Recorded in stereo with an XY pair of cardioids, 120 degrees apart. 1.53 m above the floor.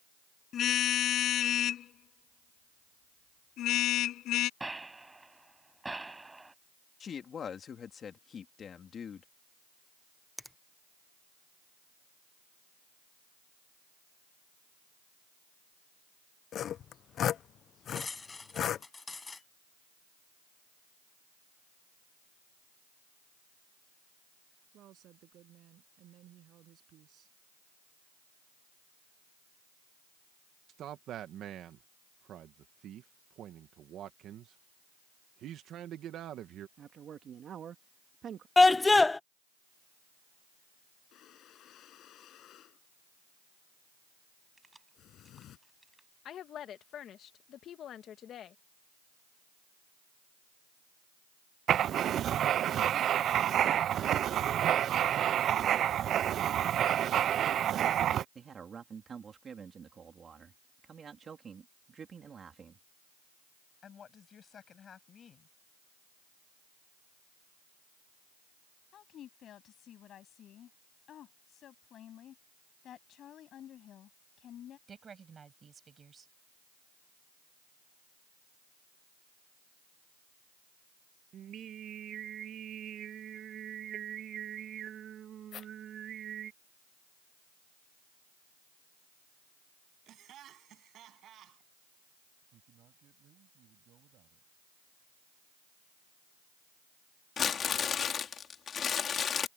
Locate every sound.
0.5 s a car horn: 50° left; by 4.5 s 70° left
4.6 s a gunshot: 15° right
7.0 s a woman speaking: 40° left
10.4 s a finger snap: straight ahead
16.5 s sawing: 50° left
17.9 s cutlery clinking: 20° left
24.7 s a woman speaking: 65° right
30.7 s a man speaking: 60° right
36.8 s a man speaking: 50° right
38.6 s a scream: 15° left
41.1 s breathing: 60° left
44.6 s keys jangling: 10° right
46.2 s a woman speaking: 55° left
51.7 s writing: 55° right
58.4 s a man speaking: 35° right
63.8 s a woman speaking: 40° left
68.9 s a woman speaking: 55° left
74.9 s a woman speaking: 35° right
81.3 s singing: 50° right
85.5 s footsteps: 50° left
90.1 s laughter: 60° right
92.4 s a man speaking: 60° right
97.4 s crumpling: 40° left